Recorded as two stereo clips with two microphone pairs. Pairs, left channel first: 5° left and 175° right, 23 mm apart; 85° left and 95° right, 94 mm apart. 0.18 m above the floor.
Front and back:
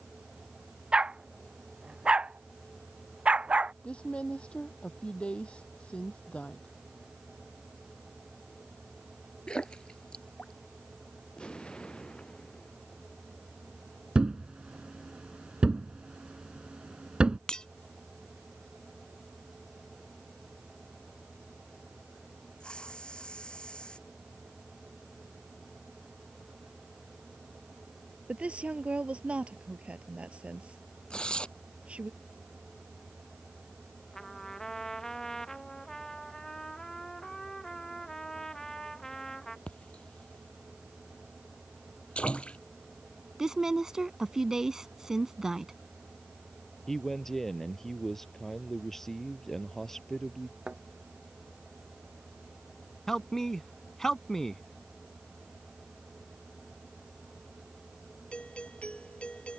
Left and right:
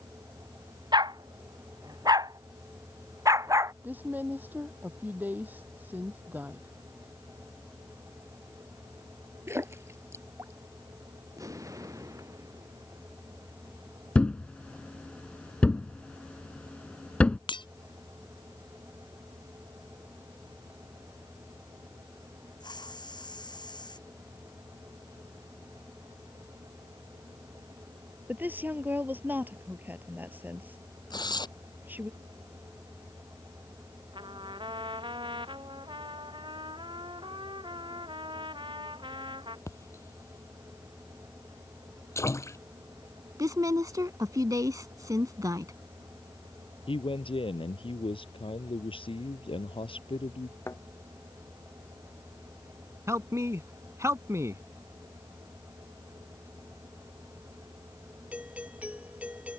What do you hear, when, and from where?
0.9 s a dog barking: 135° right; by 3.7 s 150° right
3.8 s a woman speaking: 25° right
9.5 s a splash: 35° right
11.4 s an explosion: 40° right
14.2 s a thud: 165° left
17.5 s breaking glass: 55° left
22.6 s a hiss: 45° left
28.3 s a woman speaking: 160° right
31.1 s tearing paper: 45° left
34.1 s a trumpet: 65° right
39.7 s a splash: 30° left
43.4 s a woman speaking: 120° right
46.9 s a man speaking: 80° left
50.7 s a thud: 145° left
53.1 s a man speaking: 55° right
58.3 s a doorbell: 20° right